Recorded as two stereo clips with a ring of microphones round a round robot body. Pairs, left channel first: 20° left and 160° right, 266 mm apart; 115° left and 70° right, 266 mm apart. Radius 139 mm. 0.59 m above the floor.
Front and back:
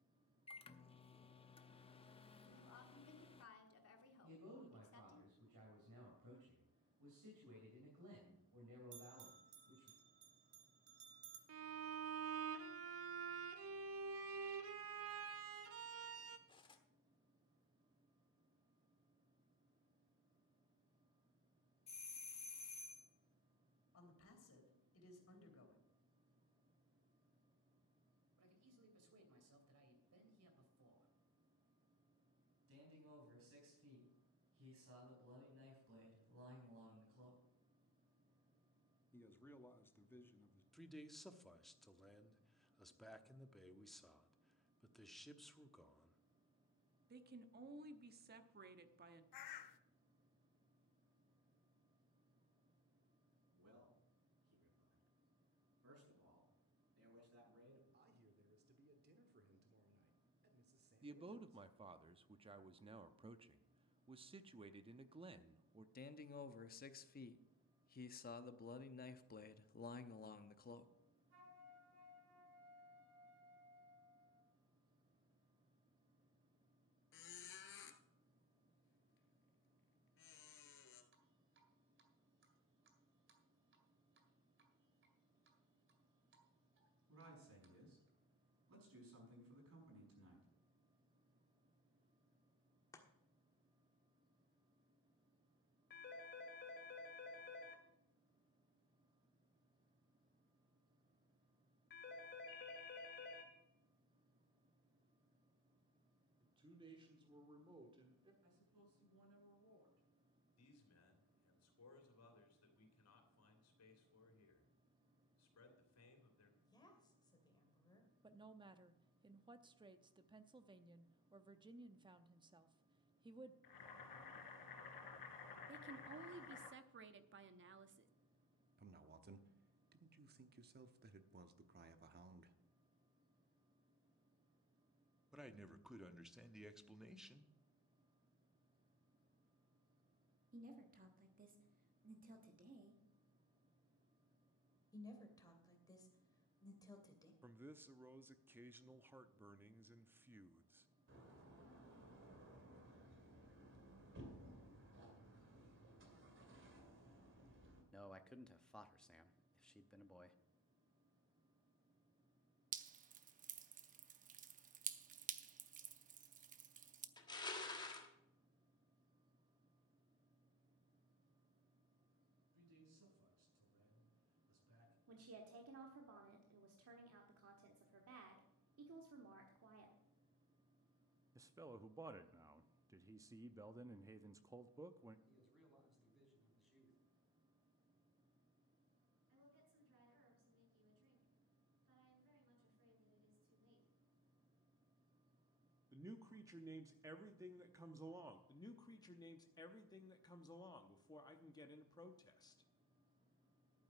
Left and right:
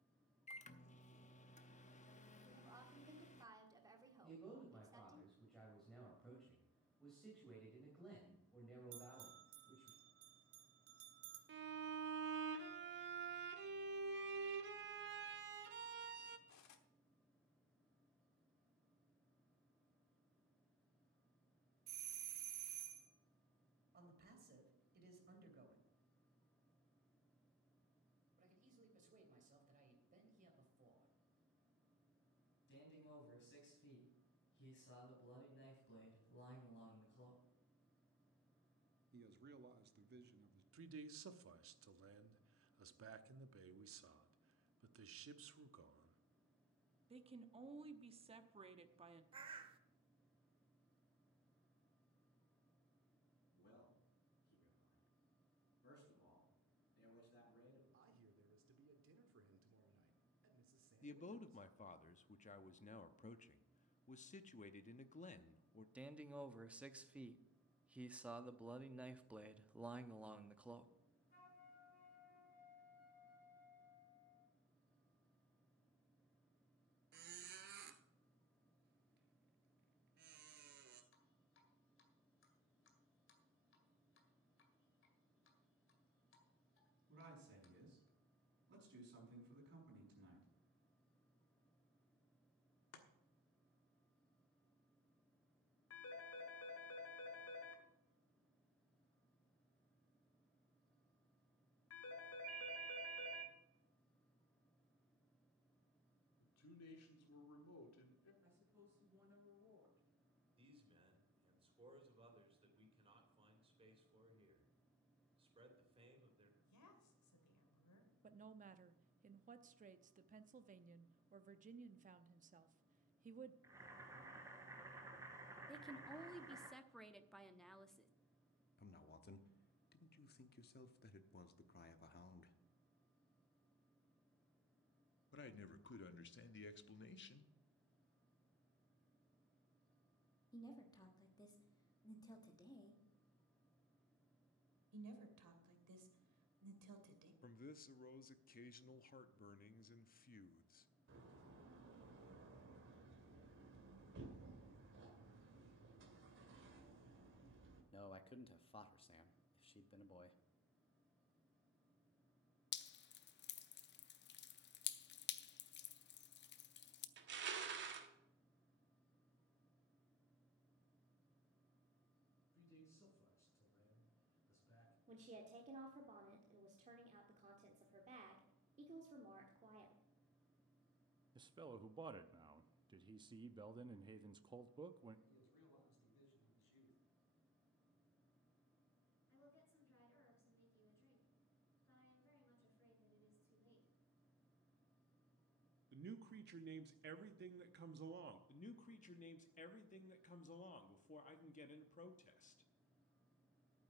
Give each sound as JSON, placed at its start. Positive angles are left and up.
{"t": 0.5, "sound": "a microwave", "azimuth_deg": 75, "distance_m": 0.7}
{"t": 2.5, "sound": "a woman speaking", "azimuth_deg": 5, "distance_m": 2.0}
{"t": 4.2, "sound": "a man speaking", "azimuth_deg": -160, "distance_m": 3.5}
{"t": 8.9, "sound": "a bell", "azimuth_deg": -105, "distance_m": 1.7}
{"t": 11.5, "sound": "a violin", "azimuth_deg": -120, "distance_m": 1.0}
{"t": 16.5, "sound": "cutlery clinking", "azimuth_deg": 95, "distance_m": 1.0}
{"t": 21.9, "sound": "a doorbell", "azimuth_deg": -40, "distance_m": 2.0}
{"t": 23.9, "sound": "a man speaking", "azimuth_deg": -15, "distance_m": 3.0}
{"t": 28.4, "sound": "a man speaking", "azimuth_deg": -130, "distance_m": 3.0}
{"t": 32.7, "sound": "a man speaking", "azimuth_deg": 160, "distance_m": 4.0}
{"t": 39.1, "sound": "a man speaking", "azimuth_deg": -55, "distance_m": 1.0}
{"t": 40.7, "sound": "a man speaking", "azimuth_deg": -65, "distance_m": 1.0}
{"t": 47.1, "sound": "a woman speaking", "azimuth_deg": -125, "distance_m": 1.0}
{"t": 49.3, "sound": "a bird", "azimuth_deg": 5, "distance_m": 0.7}
{"t": 53.5, "sound": "a man speaking", "azimuth_deg": 165, "distance_m": 6.5}
{"t": 57.9, "sound": "a man speaking", "azimuth_deg": -105, "distance_m": 1.4}
{"t": 61.0, "sound": "a man speaking", "azimuth_deg": 150, "distance_m": 0.6}
{"t": 66.0, "sound": "a man speaking", "azimuth_deg": 15, "distance_m": 0.8}
{"t": 71.3, "sound": "a flute", "azimuth_deg": 170, "distance_m": 7.0}
{"t": 77.1, "sound": "a squeak", "azimuth_deg": -20, "distance_m": 1.0}
{"t": 81.1, "sound": "dripping", "azimuth_deg": 155, "distance_m": 2.0}
{"t": 87.1, "sound": "a man speaking", "azimuth_deg": -120, "distance_m": 5.5}
{"t": 92.9, "sound": "chopping", "azimuth_deg": 100, "distance_m": 1.4}
{"t": 95.9, "sound": "a phone ringing", "azimuth_deg": 75, "distance_m": 1.8}
{"t": 102.4, "sound": "a ringtone", "azimuth_deg": -25, "distance_m": 2.5}
{"t": 106.4, "sound": "a man speaking", "azimuth_deg": 130, "distance_m": 1.4}
{"t": 108.4, "sound": "a woman speaking", "azimuth_deg": -150, "distance_m": 7.5}
{"t": 110.6, "sound": "a man speaking", "azimuth_deg": 0, "distance_m": 3.0}
{"t": 116.6, "sound": "a woman speaking", "azimuth_deg": 95, "distance_m": 2.5}
{"t": 118.2, "sound": "a woman speaking", "azimuth_deg": -100, "distance_m": 0.6}
{"t": 123.6, "sound": "boiling", "azimuth_deg": 10, "distance_m": 2.5}
{"t": 125.7, "sound": "a woman speaking", "azimuth_deg": -160, "distance_m": 0.9}
{"t": 128.8, "sound": "a man speaking", "azimuth_deg": 160, "distance_m": 0.9}
{"t": 135.3, "sound": "a man speaking", "azimuth_deg": 115, "distance_m": 0.8}
{"t": 140.5, "sound": "a woman speaking", "azimuth_deg": 175, "distance_m": 1.4}
{"t": 144.9, "sound": "a woman speaking", "azimuth_deg": -55, "distance_m": 2.5}
{"t": 147.4, "sound": "a man speaking", "azimuth_deg": 125, "distance_m": 0.6}
{"t": 151.1, "sound": "a door slam", "azimuth_deg": -115, "distance_m": 2.5}
{"t": 157.9, "sound": "a man speaking", "azimuth_deg": 105, "distance_m": 0.7}
{"t": 162.7, "sound": "dripping", "azimuth_deg": 150, "distance_m": 0.6}
{"t": 167.2, "sound": "crushing", "azimuth_deg": -45, "distance_m": 1.5}
{"t": 172.5, "sound": "a man speaking", "azimuth_deg": -170, "distance_m": 6.5}
{"t": 175.1, "sound": "a woman speaking", "azimuth_deg": -130, "distance_m": 1.3}
{"t": 181.3, "sound": "a man speaking", "azimuth_deg": -105, "distance_m": 0.6}
{"t": 185.3, "sound": "a man speaking", "azimuth_deg": 115, "distance_m": 4.0}
{"t": 189.3, "sound": "a woman speaking", "azimuth_deg": -165, "distance_m": 7.0}
{"t": 195.9, "sound": "a man speaking", "azimuth_deg": -85, "distance_m": 0.7}
{"t": 198.5, "sound": "a man speaking", "azimuth_deg": 85, "distance_m": 0.8}